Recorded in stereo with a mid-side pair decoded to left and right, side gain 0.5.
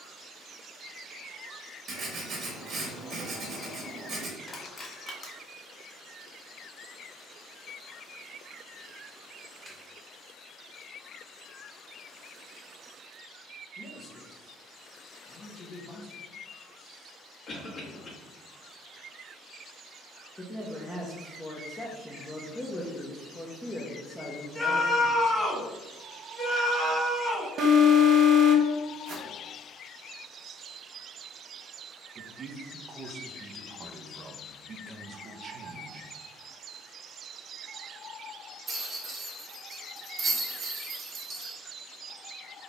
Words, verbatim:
It never asks for exceptions or privileges for fear of exciting. No! No! If the course you departed from becomes will change.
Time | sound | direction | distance
1.9 | writing | 55° right | 1.6 m
4.4 | crushing | 30° left | 1.9 m
9.7 | a snare drum | 10° left | 1.0 m
13.8 | a man speaking | 20° left | 1.6 m
17.5 | a cough | 50° left | 1.5 m
20.4 | a man speaking | 5° left | 0.8 m
24.6 | a scream | 30° left | 1.8 m
27.6 | an alarm | 55° right | 0.8 m
29.1 | a whoosh | 70° right | 1.6 m
32.1 | a man speaking | 45° right | 0.7 m
38.7 | a rattle | 45° right | 1.3 m